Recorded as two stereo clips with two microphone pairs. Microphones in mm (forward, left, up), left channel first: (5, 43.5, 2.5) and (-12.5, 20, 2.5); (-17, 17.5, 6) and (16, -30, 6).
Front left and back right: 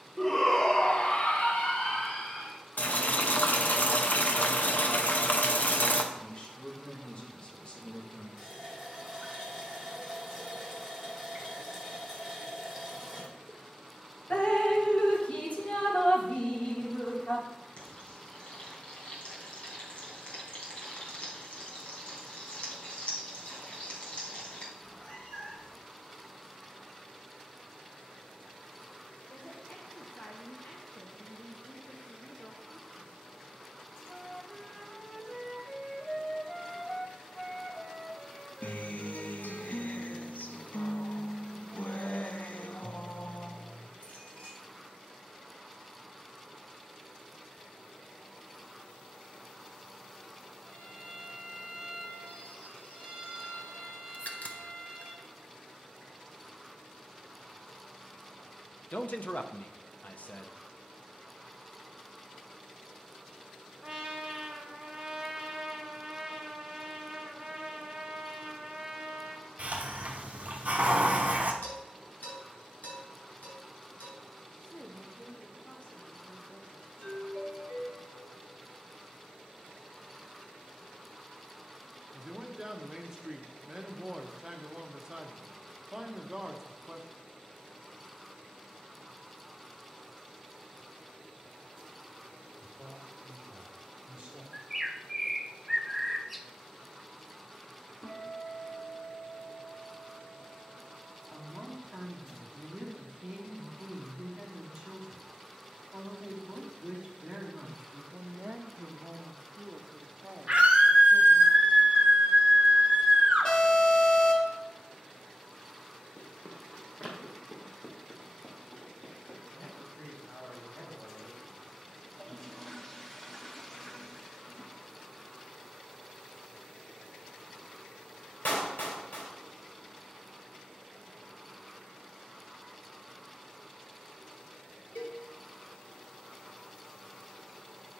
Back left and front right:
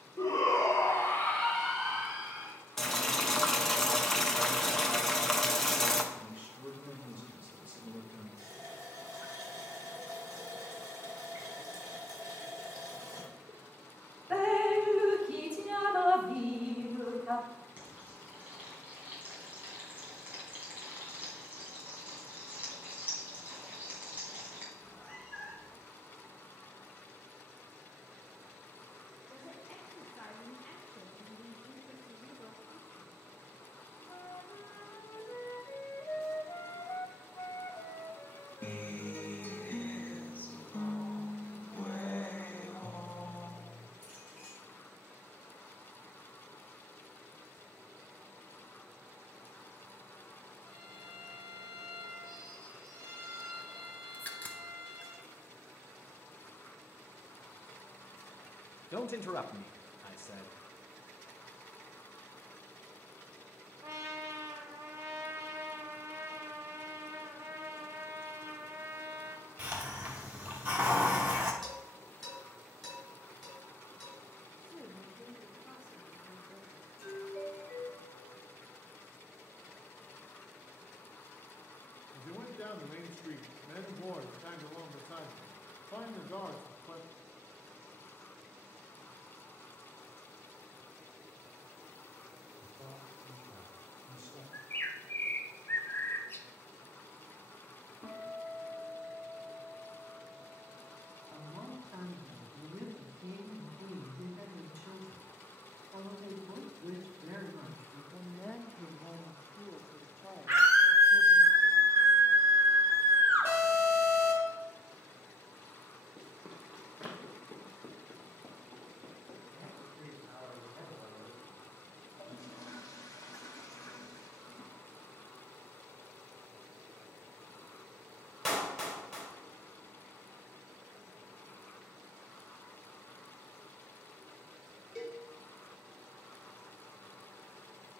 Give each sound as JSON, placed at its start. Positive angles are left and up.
{"t": 0.2, "sound": "a shout", "azimuth_deg": 135, "distance_m": 1.4}
{"t": 2.8, "sound": "boiling", "azimuth_deg": 40, "distance_m": 0.8}
{"t": 6.1, "sound": "a man speaking", "azimuth_deg": 5, "distance_m": 1.9}
{"t": 8.4, "sound": "a running tap", "azimuth_deg": -50, "distance_m": 2.5}
{"t": 14.3, "sound": "dripping", "azimuth_deg": 15, "distance_m": 1.3}
{"t": 17.8, "sound": "frying", "azimuth_deg": 5, "distance_m": 2.5}
{"t": 24.8, "sound": "a cat meowing", "azimuth_deg": 5, "distance_m": 4.0}
{"t": 29.3, "sound": "a woman speaking", "azimuth_deg": 50, "distance_m": 1.0}
{"t": 34.1, "sound": "a flute", "azimuth_deg": 135, "distance_m": 1.7}
{"t": 38.6, "sound": "a guitar", "azimuth_deg": 70, "distance_m": 0.5}
{"t": 44.0, "sound": "a clink", "azimuth_deg": 10, "distance_m": 4.0}
{"t": 50.6, "sound": "a violin", "azimuth_deg": -10, "distance_m": 4.5}
{"t": 54.1, "sound": "a crack", "azimuth_deg": 70, "distance_m": 0.8}
{"t": 58.9, "sound": "a man speaking", "azimuth_deg": 80, "distance_m": 0.7}
{"t": 63.8, "sound": "a trumpet", "azimuth_deg": -55, "distance_m": 1.6}
{"t": 69.6, "sound": "a hiss", "azimuth_deg": -110, "distance_m": 1.1}
{"t": 71.6, "sound": "dishes clattering", "azimuth_deg": 30, "distance_m": 4.5}
{"t": 74.6, "sound": "a woman speaking", "azimuth_deg": 15, "distance_m": 1.4}
{"t": 77.0, "sound": "a doorbell", "azimuth_deg": -15, "distance_m": 3.0}
{"t": 82.1, "sound": "a man speaking", "azimuth_deg": 170, "distance_m": 1.0}
{"t": 92.6, "sound": "a man speaking", "azimuth_deg": -70, "distance_m": 2.0}
{"t": 94.5, "sound": "a bird", "azimuth_deg": 140, "distance_m": 0.7}
{"t": 98.0, "sound": "a guitar", "azimuth_deg": 10, "distance_m": 1.8}
{"t": 101.3, "sound": "a woman speaking", "azimuth_deg": -65, "distance_m": 2.0}
{"t": 108.1, "sound": "a woman speaking", "azimuth_deg": -165, "distance_m": 0.7}
{"t": 110.5, "sound": "a scream", "azimuth_deg": -80, "distance_m": 1.7}
{"t": 113.5, "sound": "an alarm", "azimuth_deg": -5, "distance_m": 1.9}
{"t": 116.2, "sound": "running footsteps", "azimuth_deg": 20, "distance_m": 1.8}
{"t": 119.5, "sound": "a man speaking", "azimuth_deg": 0, "distance_m": 4.5}
{"t": 122.1, "sound": "a toilet flushing", "azimuth_deg": 130, "distance_m": 0.8}
{"t": 128.4, "sound": "a clap", "azimuth_deg": 35, "distance_m": 3.5}
{"t": 134.9, "sound": "a cowbell", "azimuth_deg": 30, "distance_m": 3.0}